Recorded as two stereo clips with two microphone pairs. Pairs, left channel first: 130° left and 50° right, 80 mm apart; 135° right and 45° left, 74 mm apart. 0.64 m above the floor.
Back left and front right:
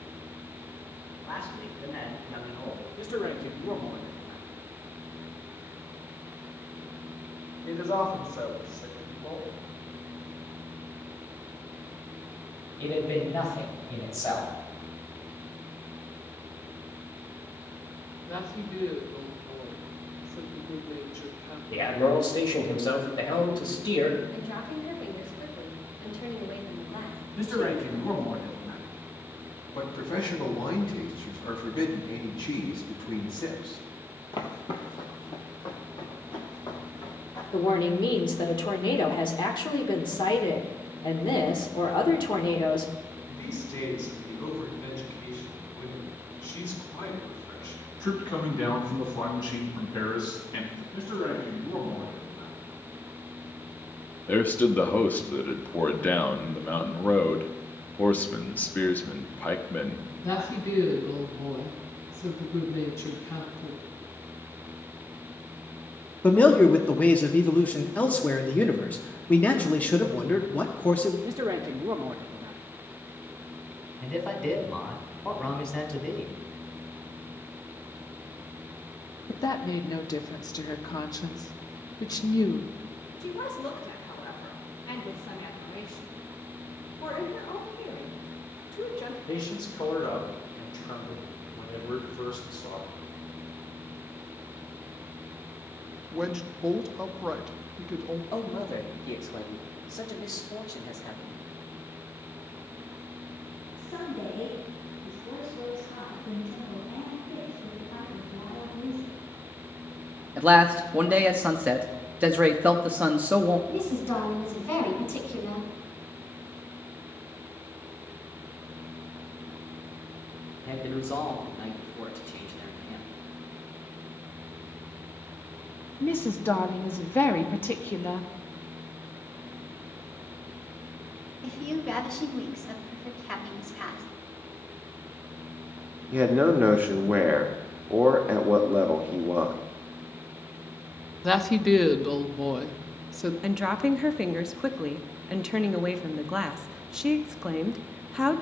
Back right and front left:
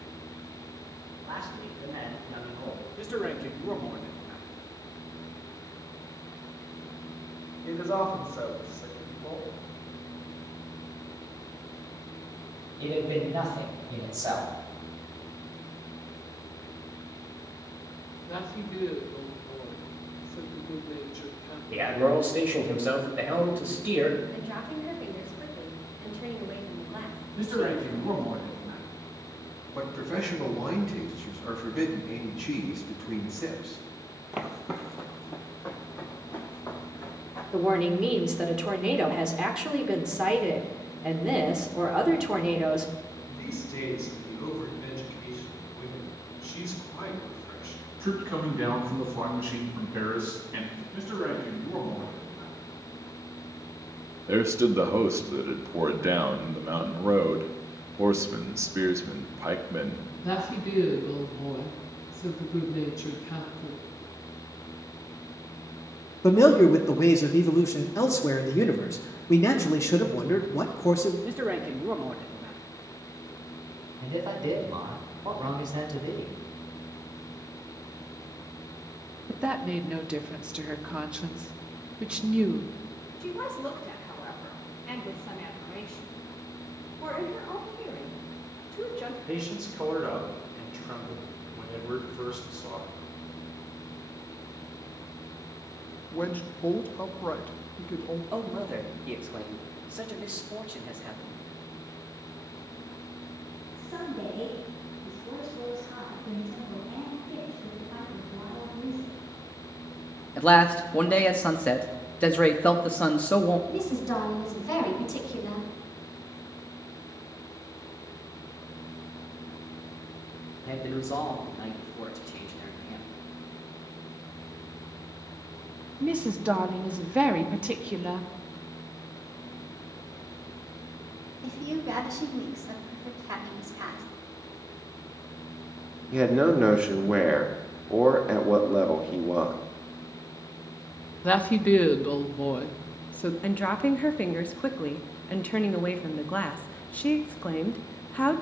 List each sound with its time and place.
1.3 s a man speaking: 70° left, 5 m
3.0 s a man speaking: 135° left, 2.0 m
7.6 s a woman speaking: 165° left, 3 m
12.8 s a man speaking: 80° left, 4.5 m
18.3 s a woman speaking: 175° right, 2.5 m
21.7 s a man speaking: 110° left, 2 m
24.3 s a woman speaking: 115° left, 3 m
27.4 s a man speaking: 75° left, 4.5 m
29.7 s a man speaking: 130° left, 3 m
34.3 s footsteps: 125° left, 1.1 m; by 37.4 s 165° left, 3 m
37.5 s a woman speaking: 120° left, 1.4 m
43.3 s a man speaking: 175° left, 4 m
48.0 s a man speaking: 100° left, 4 m
50.9 s a man speaking: 125° left, 3 m
54.3 s a man speaking: 70° left, 0.8 m
60.2 s a woman speaking: 175° right, 3.5 m
66.2 s a man speaking: 160° right, 0.8 m
71.2 s a man speaking: 20° right, 0.7 m
74.0 s a man speaking: 55° left, 1.9 m
79.3 s a woman speaking: 115° left, 0.8 m
83.2 s a woman speaking: 145° left, 2.5 m
89.3 s a man speaking: 120° left, 2.0 m
96.1 s a woman speaking: 115° right, 0.6 m
98.3 s a man speaking: 110° left, 1.4 m
103.8 s a woman speaking: 105° left, 4 m
110.4 s a man speaking: 90° right, 0.6 m
113.7 s a woman speaking: 170° right, 3 m
120.6 s a man speaking: 170° right, 1.6 m
126.0 s a woman speaking: 95° left, 0.7 m
131.4 s a woman speaking: 50° left, 1.6 m
136.1 s a man speaking: 15° right, 0.8 m
141.2 s a woman speaking: 135° right, 0.5 m
143.4 s a woman speaking: 110° right, 0.5 m